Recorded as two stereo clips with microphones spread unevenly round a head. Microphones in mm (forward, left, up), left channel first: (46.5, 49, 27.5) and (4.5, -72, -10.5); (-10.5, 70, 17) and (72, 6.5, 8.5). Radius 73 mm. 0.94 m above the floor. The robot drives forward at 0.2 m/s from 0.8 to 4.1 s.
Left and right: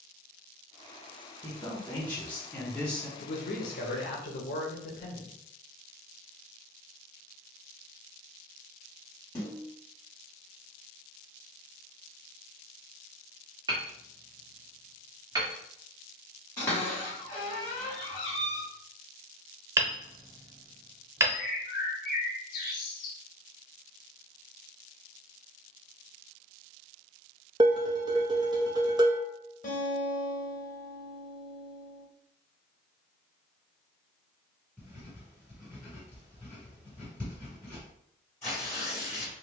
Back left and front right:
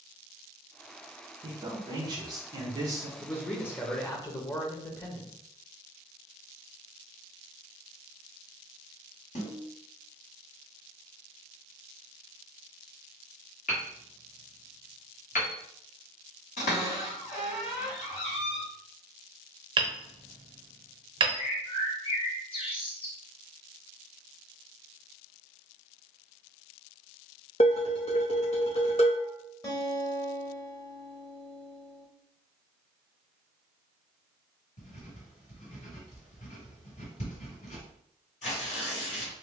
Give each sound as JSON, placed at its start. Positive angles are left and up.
{"t": 1.4, "sound": "a man speaking", "azimuth_deg": -15, "distance_m": 1.0}
{"t": 3.2, "sound": "a man speaking", "azimuth_deg": 65, "distance_m": 0.8}
{"t": 9.3, "sound": "a snare drum", "azimuth_deg": 145, "distance_m": 1.9}
{"t": 13.7, "sound": "hammering", "azimuth_deg": -175, "distance_m": 0.9}
{"t": 16.6, "sound": "a cupboard door", "azimuth_deg": 150, "distance_m": 1.8}
{"t": 19.8, "sound": "hammering", "azimuth_deg": -30, "distance_m": 0.8}
{"t": 21.3, "sound": "a bird", "azimuth_deg": 105, "distance_m": 0.8}
{"t": 27.6, "sound": "dishes clattering", "azimuth_deg": -170, "distance_m": 0.6}
{"t": 29.6, "sound": "a guitar", "azimuth_deg": 95, "distance_m": 1.1}
{"t": 34.8, "sound": "writing", "azimuth_deg": 145, "distance_m": 1.8}
{"t": 38.4, "sound": "tearing paper", "azimuth_deg": 140, "distance_m": 1.9}